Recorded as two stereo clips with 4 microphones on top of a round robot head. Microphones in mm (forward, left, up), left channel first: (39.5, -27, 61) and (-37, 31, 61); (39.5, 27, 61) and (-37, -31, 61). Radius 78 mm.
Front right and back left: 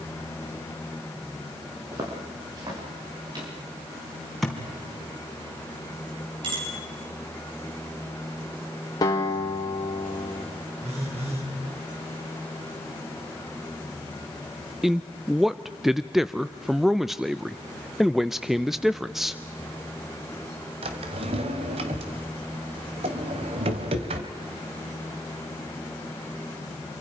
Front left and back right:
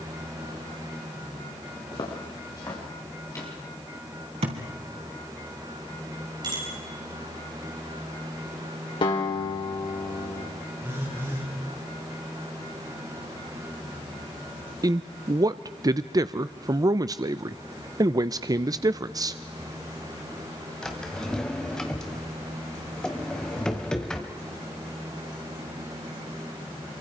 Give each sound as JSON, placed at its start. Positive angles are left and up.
{"t": 1.9, "sound": "footsteps", "azimuth_deg": 90, "distance_m": 5.5}
{"t": 4.4, "sound": "a thud", "azimuth_deg": -125, "distance_m": 3.0}
{"t": 6.4, "sound": "a bicycle bell", "azimuth_deg": 175, "distance_m": 6.5}
{"t": 9.0, "sound": "a guitar", "azimuth_deg": 15, "distance_m": 4.0}
{"t": 10.8, "sound": "a phone buzzing", "azimuth_deg": 155, "distance_m": 6.5}
{"t": 14.8, "sound": "a man speaking", "azimuth_deg": -130, "distance_m": 0.6}
{"t": 20.8, "sound": "a drawer", "azimuth_deg": 120, "distance_m": 1.6}